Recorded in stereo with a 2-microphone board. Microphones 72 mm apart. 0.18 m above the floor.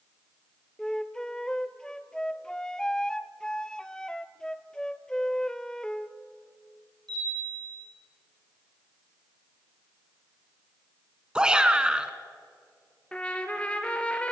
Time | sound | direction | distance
0.8 | a flute | 10° left (ahead or behind) | 0.6 m
7.1 | a chime | 80° right | 10 m
11.3 | a shout | 10° right (ahead or behind) | 1.5 m
13.1 | a trumpet | 15° left (ahead or behind) | 1.8 m